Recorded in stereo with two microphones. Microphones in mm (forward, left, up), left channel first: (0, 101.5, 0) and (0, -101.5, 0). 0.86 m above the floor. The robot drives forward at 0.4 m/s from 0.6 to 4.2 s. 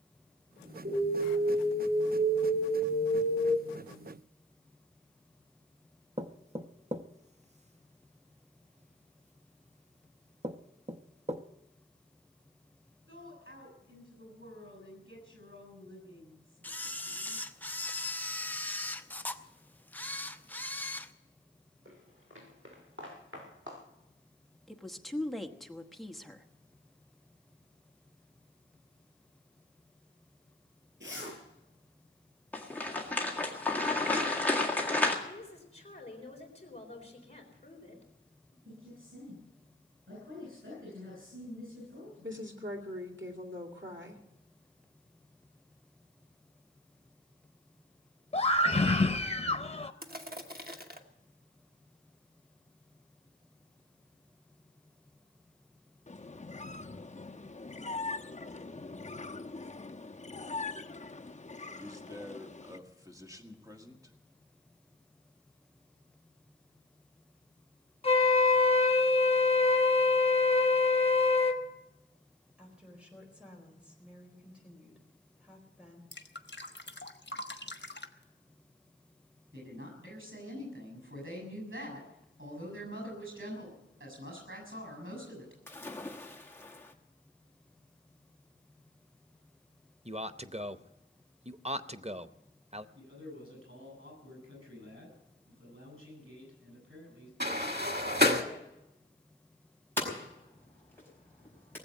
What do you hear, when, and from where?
0.8 s an alarm: 70° right (ahead or behind), 8.5 m; by 3.5 s 75° right (ahead or behind), 8 m
6.2 s knocking: 35° right (ahead or behind), 0.6 m
13.1 s a woman speaking: 75° right (ahead or behind), 6 m
16.6 s a camera shutter: 10° left (ahead or behind), 0.6 m
21.9 s footsteps: 80° right, 6 m; by 23.8 s 65° right (ahead or behind), 5.5 m
24.7 s a woman speaking: centre (ahead or behind), 1.1 m
31.0 s a zipper: 70° right (ahead or behind), 8.5 m
32.5 s a rattle: 10° left (ahead or behind), 2.0 m
35.2 s a woman speaking: 35° left (ahead or behind), 4 m
38.6 s a woman speaking: 85° right, 9 m
42.2 s a woman speaking: 70° right (ahead or behind), 2.5 m
48.3 s a scream: 35° left (ahead or behind), 0.6 m
50.0 s crushing: 50° right (ahead or behind), 1.1 m
56.1 s a squeak: 35° left (ahead or behind), 0.6 m
61.8 s a man speaking: 15° right (ahead or behind), 1.7 m
68.0 s a flute: 30° left (ahead or behind), 1.2 m
72.6 s a woman speaking: 5° right (ahead or behind), 4.5 m
76.1 s dripping: 60° left (ahead or behind), 1.0 m
79.5 s a woman speaking: 80° right, 7 m
85.7 s a splash: 10° left (ahead or behind), 1.2 m
90.0 s a man speaking: 30° right (ahead or behind), 0.6 m
93.0 s a man speaking: 80° right, 8.5 m
97.4 s a sliding door: 55° right (ahead or behind), 1.6 m
100.0 s hammering: 10° left (ahead or behind), 5 m